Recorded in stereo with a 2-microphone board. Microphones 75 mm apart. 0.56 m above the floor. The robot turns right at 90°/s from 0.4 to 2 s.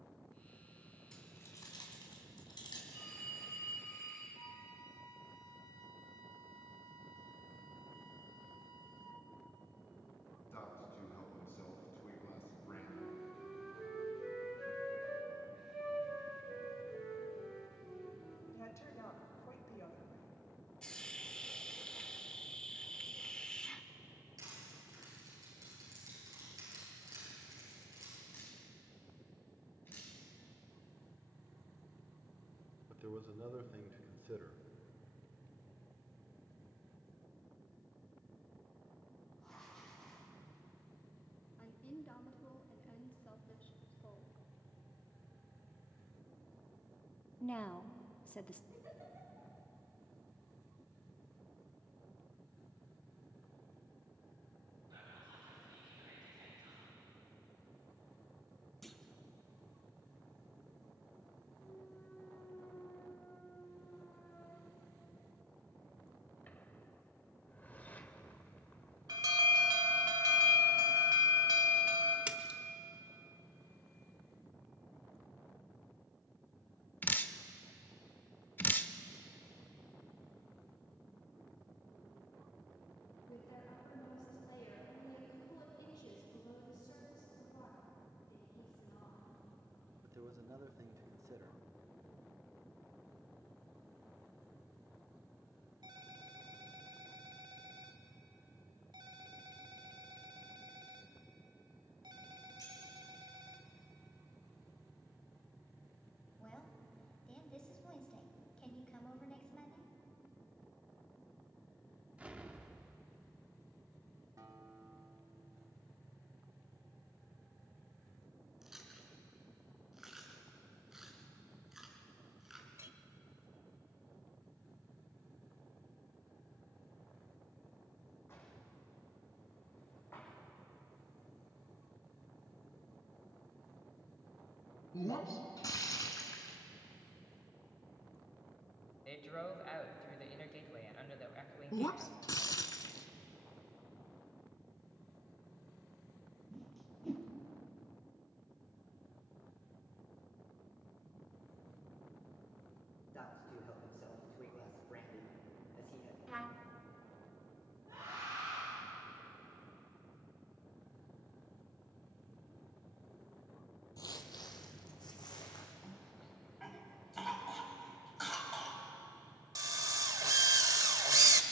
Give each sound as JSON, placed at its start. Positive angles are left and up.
{"t": 1.1, "sound": "keys jangling", "side_deg": 10, "distance_m": 3.0}
{"t": 2.9, "sound": "a phone ringing", "side_deg": 40, "distance_m": 10.0}
{"t": 4.3, "sound": "a flute", "side_deg": 75, "distance_m": 1.3}
{"t": 10.5, "sound": "a man speaking", "side_deg": 30, "distance_m": 5.5}
{"t": 12.6, "sound": "a flute", "side_deg": -5, "distance_m": 5.0}
{"t": 18.5, "sound": "a woman speaking", "side_deg": 40, "distance_m": 3.0}
{"t": 20.8, "sound": "a hiss", "side_deg": 10, "distance_m": 0.9}
{"t": 24.4, "sound": "crushing", "side_deg": -50, "distance_m": 10.0}
{"t": 28.3, "sound": "dripping", "side_deg": 30, "distance_m": 5.0}
{"t": 32.9, "sound": "a man speaking", "side_deg": -25, "distance_m": 1.2}
{"t": 39.4, "sound": "writing", "side_deg": 5, "distance_m": 9.5}
{"t": 41.6, "sound": "a woman speaking", "side_deg": 20, "distance_m": 1.3}
{"t": 47.4, "sound": "a woman speaking", "side_deg": 20, "distance_m": 0.7}
{"t": 48.7, "sound": "a giggle", "side_deg": -35, "distance_m": 4.0}
{"t": 54.9, "sound": "whispering", "side_deg": -75, "distance_m": 4.0}
{"t": 58.8, "sound": "a clunk", "side_deg": 0, "distance_m": 1.2}
{"t": 61.6, "sound": "a clunk", "side_deg": 25, "distance_m": 1.1}
{"t": 67.4, "sound": "a whoosh", "side_deg": 25, "distance_m": 1.1}
{"t": 69.1, "sound": "an alarm", "side_deg": -65, "distance_m": 2.0}
{"t": 72.3, "sound": "a splash", "side_deg": -15, "distance_m": 0.8}
{"t": 77.0, "sound": "dripping", "side_deg": 25, "distance_m": 0.7}
{"t": 83.3, "sound": "a woman speaking", "side_deg": 65, "distance_m": 5.5}
{"t": 90.0, "sound": "a man speaking", "side_deg": -45, "distance_m": 0.8}
{"t": 95.8, "sound": "a ringtone", "side_deg": -75, "distance_m": 1.7}
{"t": 102.6, "sound": "keys jangling", "side_deg": 50, "distance_m": 7.0}
{"t": 106.4, "sound": "a woman speaking", "side_deg": 10, "distance_m": 3.0}
{"t": 112.2, "sound": "an explosion", "side_deg": -20, "distance_m": 1.2}
{"t": 114.4, "sound": "a guitar", "side_deg": -50, "distance_m": 1.7}
{"t": 118.6, "sound": "chewing", "side_deg": -5, "distance_m": 3.5}
{"t": 122.8, "sound": "a clink", "side_deg": -35, "distance_m": 0.8}
{"t": 128.3, "sound": "a drawer", "side_deg": 35, "distance_m": 6.5}
{"t": 134.9, "sound": "breaking glass", "side_deg": 55, "distance_m": 1.8}
{"t": 139.1, "sound": "a man speaking", "side_deg": 10, "distance_m": 2.0}
{"t": 141.7, "sound": "breaking glass", "side_deg": 55, "distance_m": 0.7}
{"t": 146.5, "sound": "a whoosh", "side_deg": 5, "distance_m": 2.5}
{"t": 153.1, "sound": "a man speaking", "side_deg": 25, "distance_m": 2.0}
{"t": 156.3, "sound": "a trumpet", "side_deg": -5, "distance_m": 1.0}
{"t": 157.9, "sound": "a scream", "side_deg": -55, "distance_m": 10.0}
{"t": 164.0, "sound": "footsteps", "side_deg": 60, "distance_m": 0.9}
{"t": 165.8, "sound": "a cough", "side_deg": 5, "distance_m": 4.0}
{"t": 169.6, "sound": "a drill", "side_deg": -55, "distance_m": 0.9}